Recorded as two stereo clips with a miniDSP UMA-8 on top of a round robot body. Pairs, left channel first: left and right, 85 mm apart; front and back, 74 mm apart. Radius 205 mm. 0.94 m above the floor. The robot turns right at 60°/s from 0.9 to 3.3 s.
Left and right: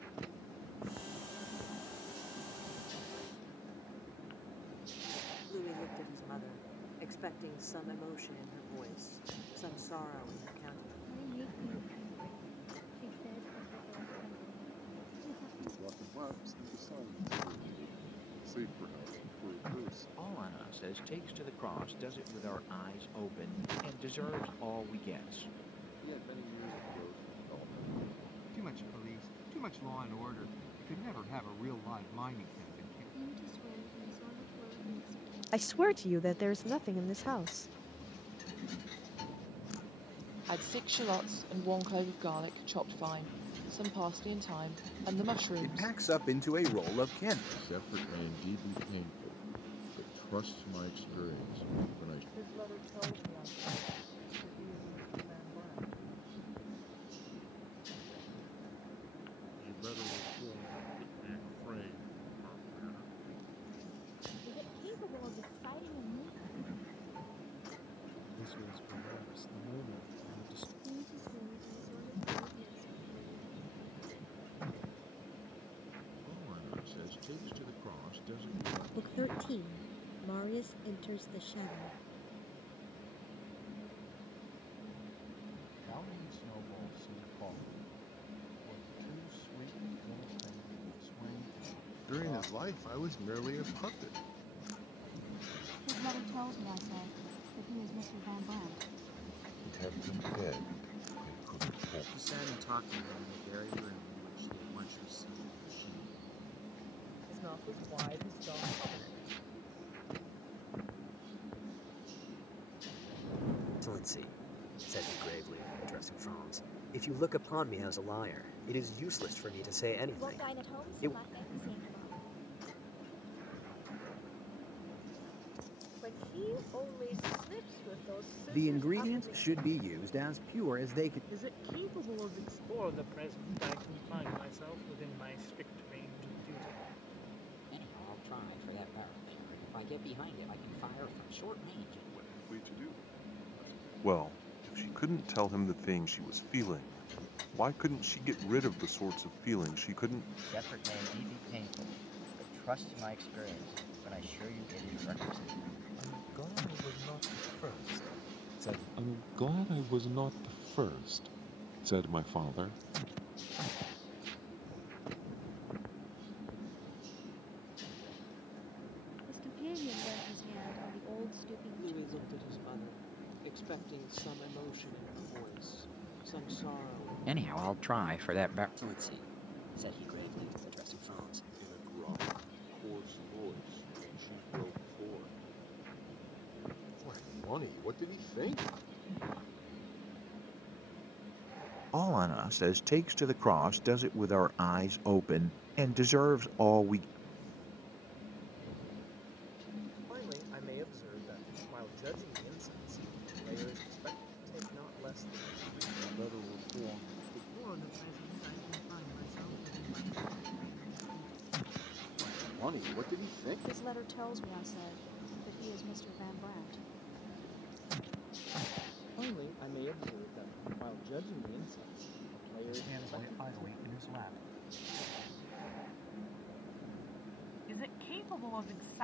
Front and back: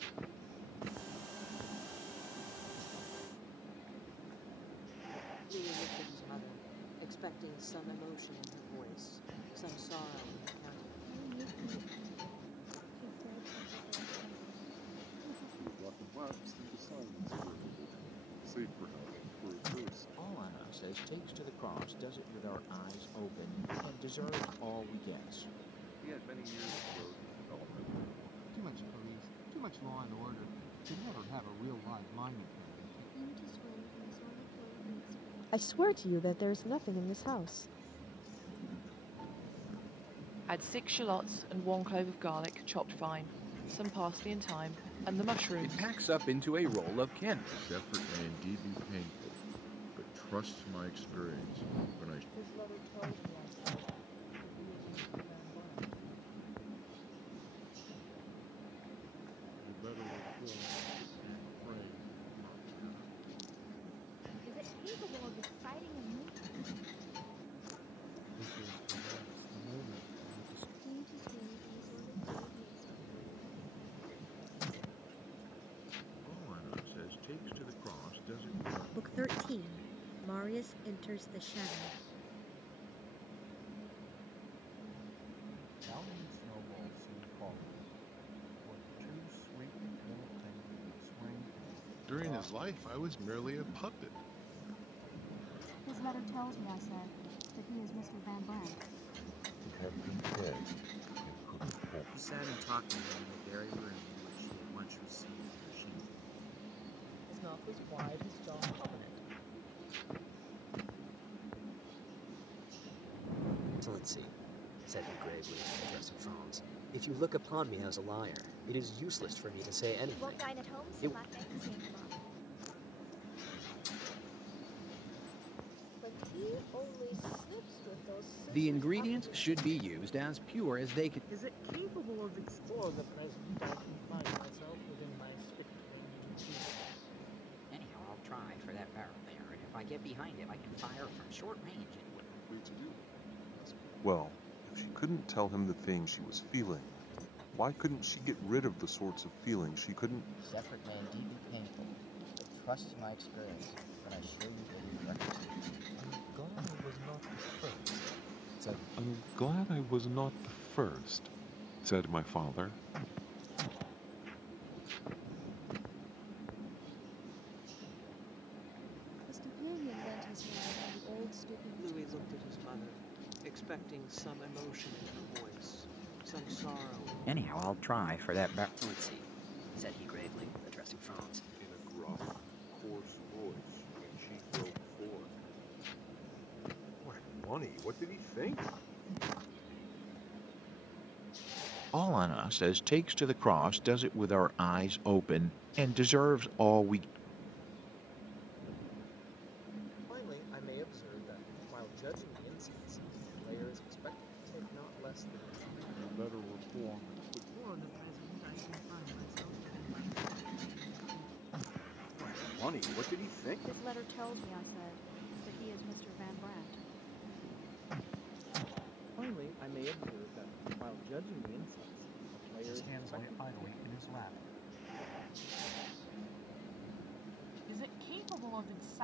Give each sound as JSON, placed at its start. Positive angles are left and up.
{"t": 5.5, "sound": "a woman speaking", "azimuth_deg": 30}
{"t": 11.1, "sound": "a woman speaking", "azimuth_deg": 170}
{"t": 15.6, "sound": "a man speaking", "azimuth_deg": -135}
{"t": 20.2, "sound": "a man speaking", "azimuth_deg": 15}
{"t": 26.0, "sound": "a man speaking", "azimuth_deg": 105}
{"t": 28.5, "sound": "a woman speaking", "azimuth_deg": 170}
{"t": 33.1, "sound": "a woman speaking", "azimuth_deg": -10}
{"t": 35.5, "sound": "a woman speaking", "azimuth_deg": 0}
{"t": 40.5, "sound": "a woman speaking", "azimuth_deg": -110}
{"t": 45.6, "sound": "a man speaking", "azimuth_deg": 125}
{"t": 47.5, "sound": "a man speaking", "azimuth_deg": 90}
{"t": 52.4, "sound": "a woman speaking", "azimuth_deg": -20}
{"t": 59.6, "sound": "a man speaking", "azimuth_deg": 180}
{"t": 64.5, "sound": "a woman speaking", "azimuth_deg": 110}
{"t": 68.3, "sound": "a man speaking", "azimuth_deg": 115}
{"t": 70.8, "sound": "a woman speaking", "azimuth_deg": -30}
{"t": 76.2, "sound": "a man speaking", "azimuth_deg": -65}
{"t": 79.0, "sound": "a woman speaking", "azimuth_deg": 90}
{"t": 85.9, "sound": "a man speaking", "azimuth_deg": 130}
{"t": 92.1, "sound": "a man speaking", "azimuth_deg": 105}
{"t": 95.9, "sound": "a woman speaking", "azimuth_deg": -45}
{"t": 99.7, "sound": "a man speaking", "azimuth_deg": 40}
{"t": 102.1, "sound": "a man speaking", "azimuth_deg": -130}
{"t": 107.3, "sound": "a woman speaking", "azimuth_deg": -145}
{"t": 113.8, "sound": "a man speaking", "azimuth_deg": 150}
{"t": 120.1, "sound": "a woman speaking", "azimuth_deg": 80}
{"t": 126.0, "sound": "a woman speaking", "azimuth_deg": 15}
{"t": 128.5, "sound": "a man speaking", "azimuth_deg": -100}
{"t": 131.3, "sound": "a woman speaking", "azimuth_deg": -130}
{"t": 132.7, "sound": "a woman speaking", "azimuth_deg": -5}
{"t": 137.7, "sound": "a man speaking", "azimuth_deg": 90}
{"t": 142.1, "sound": "a man speaking", "azimuth_deg": 25}
{"t": 144.0, "sound": "a man speaking", "azimuth_deg": 35}
{"t": 150.4, "sound": "a man speaking", "azimuth_deg": -10}
{"t": 156.0, "sound": "a man speaking", "azimuth_deg": 145}
{"t": 159.0, "sound": "a man speaking", "azimuth_deg": -75}
{"t": 169.3, "sound": "a woman speaking", "azimuth_deg": -160}
{"t": 171.8, "sound": "a woman speaking", "azimuth_deg": 95}
{"t": 177.3, "sound": "a man speaking", "azimuth_deg": -25}
{"t": 178.8, "sound": "a man speaking", "azimuth_deg": -75}
{"t": 181.6, "sound": "a man speaking", "azimuth_deg": -55}
{"t": 187.0, "sound": "a man speaking", "azimuth_deg": 60}
{"t": 191.9, "sound": "a man speaking", "azimuth_deg": -110}
{"t": 200.1, "sound": "a man speaking", "azimuth_deg": -35}
{"t": 205.9, "sound": "a man speaking", "azimuth_deg": -115}
{"t": 207.6, "sound": "a woman speaking", "azimuth_deg": 140}
{"t": 212.2, "sound": "a man speaking", "azimuth_deg": -55}
{"t": 213.7, "sound": "a woman speaking", "azimuth_deg": 65}
{"t": 219.2, "sound": "a man speaking", "azimuth_deg": 120}
{"t": 222.7, "sound": "a man speaking", "azimuth_deg": -40}
{"t": 227.7, "sound": "a woman speaking", "azimuth_deg": 160}